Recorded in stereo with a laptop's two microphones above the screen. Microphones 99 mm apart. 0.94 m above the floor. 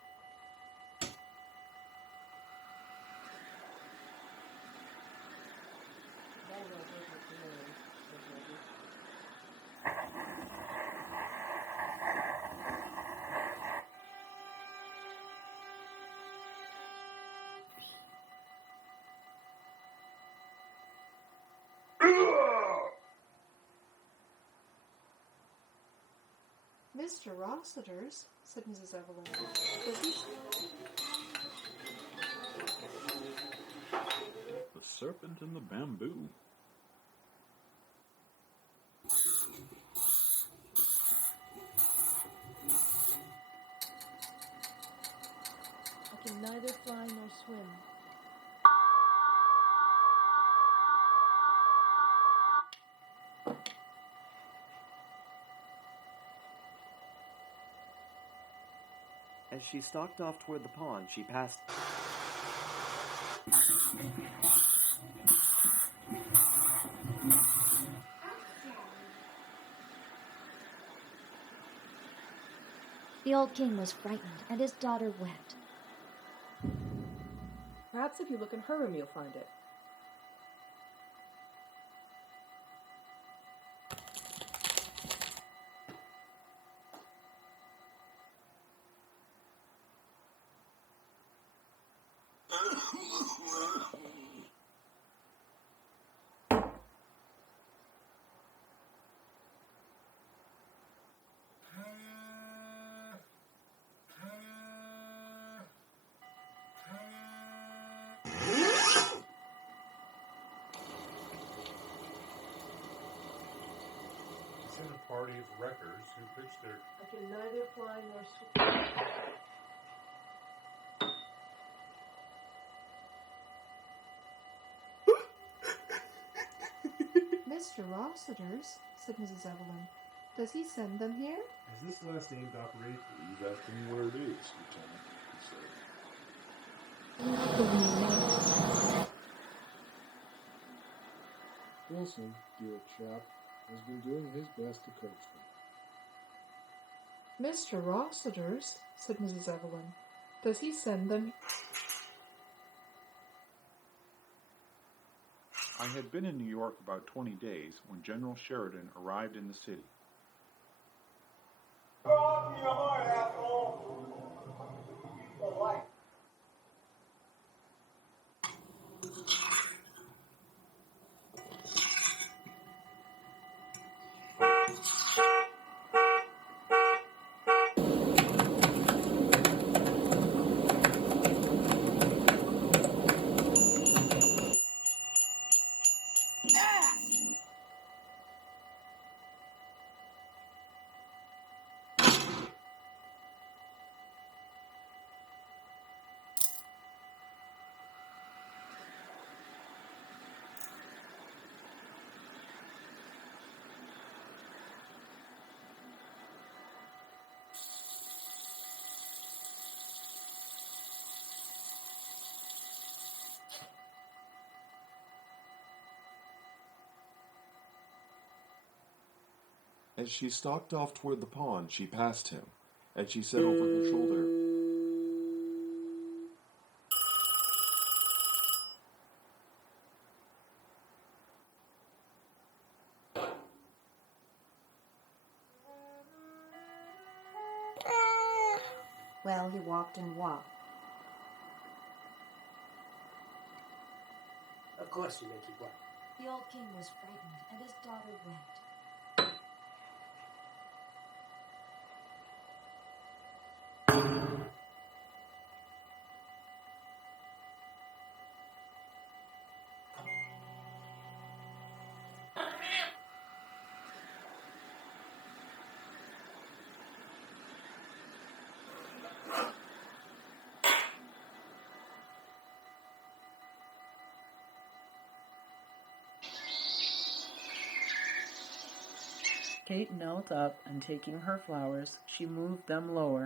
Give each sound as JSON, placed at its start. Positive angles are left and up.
{"t": 1.0, "sound": "a squeak", "side_deg": -70, "distance_m": 1.4}
{"t": 6.4, "sound": "a woman speaking", "side_deg": 10, "distance_m": 5.5}
{"t": 9.8, "sound": "writing", "side_deg": -25, "distance_m": 1.2}
{"t": 13.9, "sound": "a violin", "side_deg": 20, "distance_m": 6.5}
{"t": 17.7, "sound": "whispering", "side_deg": 15, "distance_m": 0.5}
{"t": 22.0, "sound": "a scream", "side_deg": -20, "distance_m": 4.0}
{"t": 26.9, "sound": "a woman speaking", "side_deg": 35, "distance_m": 2.0}
{"t": 29.2, "sound": "a clink", "side_deg": 5, "distance_m": 1.3}
{"t": 34.7, "sound": "a man speaking", "side_deg": 20, "distance_m": 0.9}
{"t": 39.0, "sound": "a scream", "side_deg": -75, "distance_m": 2.5}
{"t": 43.8, "sound": "ticking", "side_deg": 0, "distance_m": 6.0}
{"t": 46.1, "sound": "a woman speaking", "side_deg": -55, "distance_m": 1.0}
{"t": 48.6, "sound": "an alarm", "side_deg": 75, "distance_m": 0.7}
{"t": 52.7, "sound": "tapping", "side_deg": -55, "distance_m": 0.8}
{"t": 59.5, "sound": "a man speaking", "side_deg": 15, "distance_m": 1.0}
{"t": 61.7, "sound": "crushing", "side_deg": 10, "distance_m": 3.5}
{"t": 63.5, "sound": "a scream", "side_deg": -20, "distance_m": 1.1}
{"t": 68.2, "sound": "a child speaking", "side_deg": -15, "distance_m": 4.5}
{"t": 73.2, "sound": "a woman speaking", "side_deg": 10, "distance_m": 0.8}
{"t": 76.6, "sound": "an explosion", "side_deg": 15, "distance_m": 0.5}
{"t": 77.9, "sound": "a woman speaking", "side_deg": 60, "distance_m": 1.1}
{"t": 83.9, "sound": "tearing paper", "side_deg": -65, "distance_m": 0.8}
{"t": 85.9, "sound": "an explosion", "side_deg": -15, "distance_m": 5.5}
{"t": 92.5, "sound": "a cough", "side_deg": -65, "distance_m": 2.0}
{"t": 96.5, "sound": "tapping", "side_deg": -20, "distance_m": 0.6}
{"t": 101.6, "sound": "a phone buzzing", "side_deg": 25, "distance_m": 4.5}
{"t": 108.2, "sound": "a zipper", "side_deg": 35, "distance_m": 1.2}
{"t": 110.7, "sound": "frying", "side_deg": 75, "distance_m": 3.0}
{"t": 114.6, "sound": "a man speaking", "side_deg": -35, "distance_m": 4.0}
{"t": 117.0, "sound": "a woman speaking", "side_deg": -25, "distance_m": 4.0}
{"t": 118.5, "sound": "a gunshot", "side_deg": 30, "distance_m": 1.3}
{"t": 121.0, "sound": "a piano", "side_deg": 60, "distance_m": 0.5}
{"t": 125.1, "sound": "a giggle", "side_deg": 35, "distance_m": 1.4}
{"t": 127.5, "sound": "a woman speaking", "side_deg": -40, "distance_m": 0.9}
{"t": 131.7, "sound": "a man speaking", "side_deg": 30, "distance_m": 6.0}
{"t": 133.1, "sound": "a man speaking", "side_deg": -50, "distance_m": 2.0}
{"t": 137.2, "sound": "a bird", "side_deg": -50, "distance_m": 1.2}
{"t": 141.9, "sound": "a man speaking", "side_deg": 65, "distance_m": 1.4}
{"t": 147.4, "sound": "a woman speaking", "side_deg": 50, "distance_m": 1.6}
{"t": 151.4, "sound": "a rattle", "side_deg": 30, "distance_m": 5.5}
{"t": 155.8, "sound": "a man speaking", "side_deg": -10, "distance_m": 1.0}
{"t": 162.1, "sound": "a shout", "side_deg": 10, "distance_m": 4.5}
{"t": 168.4, "sound": "cutlery clinking", "side_deg": 60, "distance_m": 2.0}
{"t": 174.4, "sound": "an alarm", "side_deg": -25, "distance_m": 2.0}
{"t": 177.8, "sound": "typing on a keyboard", "side_deg": -70, "distance_m": 0.7}
{"t": 183.6, "sound": "a bell", "side_deg": -80, "distance_m": 2.5}
{"t": 186.4, "sound": "a shout", "side_deg": -55, "distance_m": 1.2}
{"t": 192.0, "sound": "a door slam", "side_deg": -85, "distance_m": 1.7}
{"t": 196.4, "sound": "a dropped coin", "side_deg": -50, "distance_m": 0.6}
{"t": 200.6, "sound": "a dropped coin", "side_deg": -30, "distance_m": 1.6}
{"t": 207.5, "sound": "a running tap", "side_deg": 60, "distance_m": 1.4}
{"t": 213.5, "sound": "tape being pulled", "side_deg": 45, "distance_m": 2.0}
{"t": 220.0, "sound": "a man speaking", "side_deg": -60, "distance_m": 1.1}
{"t": 223.4, "sound": "a guitar", "side_deg": 65, "distance_m": 1.9}
{"t": 226.9, "sound": "a phone ringing", "side_deg": -70, "distance_m": 1.5}
{"t": 233.2, "sound": "knocking", "side_deg": 65, "distance_m": 1.6}
{"t": 235.5, "sound": "a flute", "side_deg": 30, "distance_m": 4.5}
{"t": 237.8, "sound": "a cat meowing", "side_deg": 75, "distance_m": 0.5}
{"t": 239.2, "sound": "a woman speaking", "side_deg": -35, "distance_m": 1.5}
{"t": 244.8, "sound": "a man speaking", "side_deg": -45, "distance_m": 3.0}
{"t": 246.2, "sound": "a woman speaking", "side_deg": 5, "distance_m": 5.5}
{"t": 249.2, "sound": "a piano", "side_deg": -55, "distance_m": 0.7}
{"t": 253.9, "sound": "a thud", "side_deg": -20, "distance_m": 1.8}
{"t": 259.9, "sound": "a microwave", "side_deg": 20, "distance_m": 4.0}
{"t": 262.4, "sound": "a cat meowing", "side_deg": -10, "distance_m": 0.8}
{"t": 268.7, "sound": "sawing", "side_deg": 25, "distance_m": 1.9}
{"t": 270.6, "sound": "a clap", "side_deg": 65, "distance_m": 1.4}
{"t": 276.2, "sound": "a bird", "side_deg": -5, "distance_m": 6.0}
{"t": 279.7, "sound": "a woman speaking", "side_deg": -20, "distance_m": 1.2}